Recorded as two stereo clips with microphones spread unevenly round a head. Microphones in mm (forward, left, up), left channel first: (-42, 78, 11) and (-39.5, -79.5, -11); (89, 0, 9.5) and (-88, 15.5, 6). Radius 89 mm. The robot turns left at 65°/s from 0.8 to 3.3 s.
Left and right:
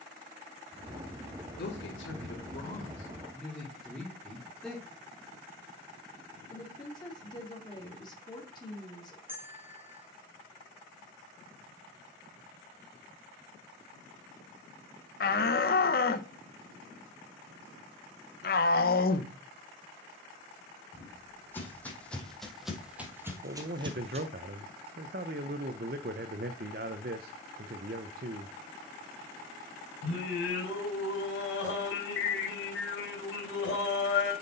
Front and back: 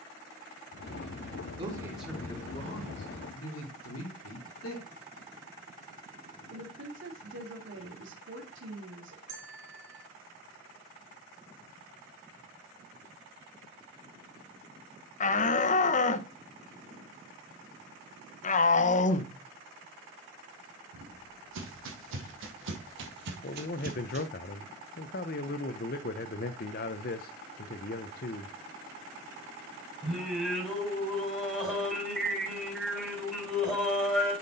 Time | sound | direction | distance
1.6 | a man speaking | 115° left | 3 m
6.5 | a woman speaking | 155° left | 2.5 m
9.3 | a bell | 165° right | 4 m
15.2 | a shout | 45° left | 0.8 m
20.9 | footsteps | 160° left | 4 m
23.4 | a man speaking | 45° right | 0.5 m
30.0 | singing | 85° left | 4.5 m